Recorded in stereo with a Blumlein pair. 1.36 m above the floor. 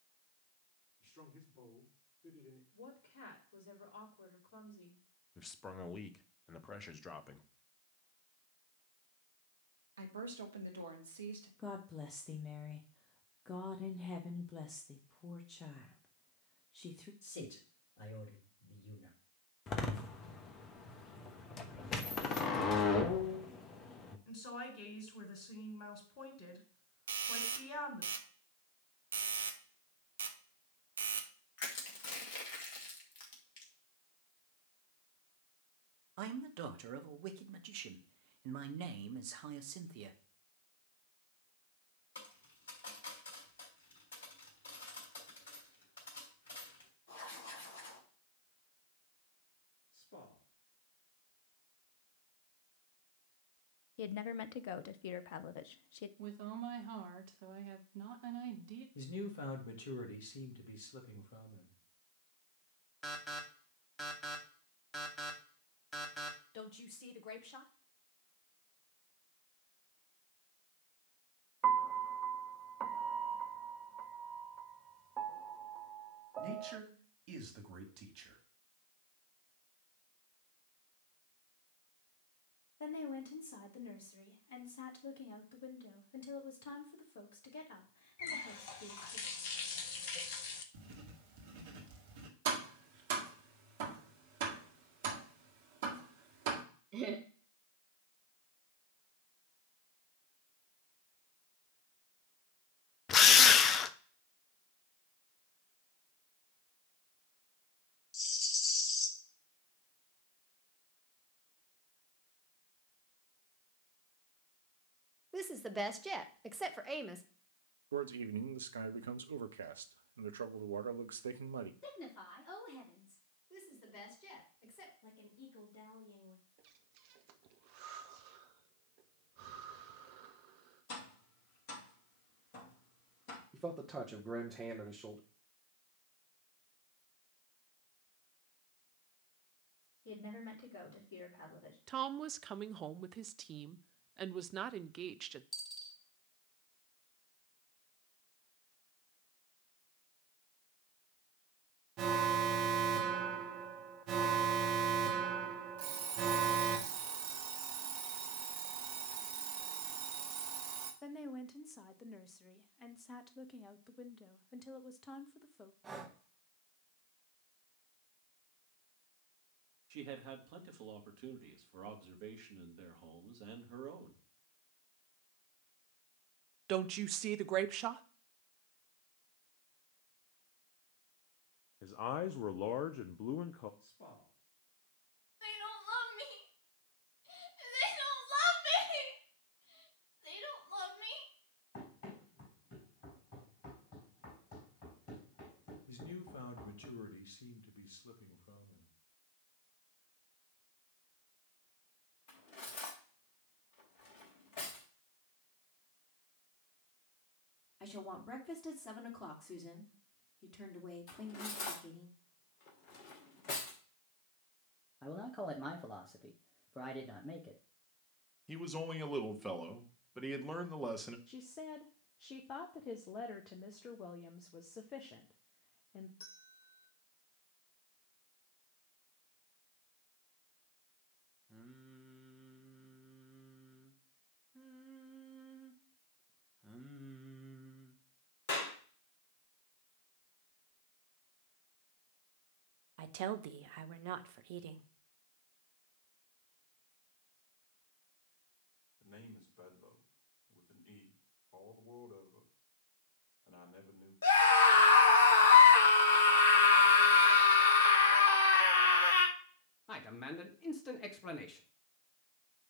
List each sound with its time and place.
1.0 s a man speaking: 40° left, 3.5 m
2.7 s a woman speaking: 55° left, 3.5 m
5.3 s a man speaking: 20° left, 1.0 m
10.0 s a woman speaking: 70° right, 1.7 m
11.6 s a woman speaking: 20° left, 1.1 m
17.2 s a man speaking: 50° left, 4 m
19.7 s a door slam: 25° left, 1.2 m
24.3 s a woman speaking: 35° left, 4.5 m
27.1 s a doorbell: 70° right, 0.7 m
31.6 s crushing: 50° left, 2.5 m
36.2 s a man speaking: 50° right, 1.2 m
42.1 s a dropped coin: 60° left, 4 m
47.1 s writing: 60° left, 3.5 m
49.9 s a man speaking: 55° left, 2.5 m
54.0 s a woman speaking: 50° left, 0.7 m
56.2 s a woman speaking: 50° right, 1.5 m
59.0 s a man speaking: 55° left, 2 m
63.0 s an alarm: 10° left, 2.5 m
66.5 s a woman speaking: 40° left, 1.9 m
71.6 s a piano: 25° right, 0.7 m
76.4 s a man speaking: 45° right, 2 m
82.8 s a woman speaking: 55° left, 2.5 m
88.2 s a running tap: 50° left, 1.1 m
90.7 s writing: 55° right, 2.5 m
92.5 s tapping: 55° right, 2 m
96.9 s laughter: 35° right, 1.1 m
103.1 s a drill: 30° left, 0.6 m
108.1 s a rattle: 25° left, 1.3 m
115.3 s a woman speaking: 10° right, 1.2 m
117.9 s a man speaking: 65° right, 0.7 m
121.8 s a woman speaking: 30° left, 3 m
123.5 s a woman speaking: 45° left, 4 m
125.0 s a woman speaking: 60° left, 2.5 m
126.6 s breathing: 50° right, 1.0 m
130.9 s tapping: 50° left, 3.5 m
133.5 s a man speaking: 15° right, 1.4 m
140.1 s a woman speaking: 60° left, 3.5 m
141.9 s a woman speaking: 30° right, 0.5 m
145.5 s a dropped coin: 5° left, 2 m
152.0 s an alarm: 35° right, 1.3 m
155.8 s an alarm clock: 50° right, 1.5 m
161.0 s a woman speaking: 20° left, 1.2 m
165.8 s breathing: 15° right, 1.4 m
169.9 s a man speaking: 50° right, 1.7 m
176.7 s a woman speaking: 40° right, 0.7 m
181.8 s a man speaking: 45° left, 0.6 m
183.8 s a man speaking: 55° left, 3.5 m
185.4 s crying: 60° left, 2.5 m
191.7 s running footsteps: 40° left, 4.5 m
195.9 s a man speaking: 65° left, 1.8 m
202.3 s cutlery clinking: 45° left, 3.5 m
207.8 s a woman speaking: 25° left, 2.5 m
211.1 s cutlery clinking: 45° left, 2.5 m
215.0 s a man speaking: 10° left, 1.3 m
218.5 s a man speaking: 5° right, 1.4 m
221.3 s a woman speaking: 30° left, 1.1 m
226.2 s a bell: 55° left, 1.8 m
231.5 s singing: 5° right, 1.4 m
238.5 s a clap: 50° left, 3 m
243.0 s a woman speaking: 50° right, 0.8 m
249.0 s a man speaking: 50° left, 3.5 m
254.2 s a scream: 65° left, 1.8 m
259.9 s a man speaking: 25° left, 1.6 m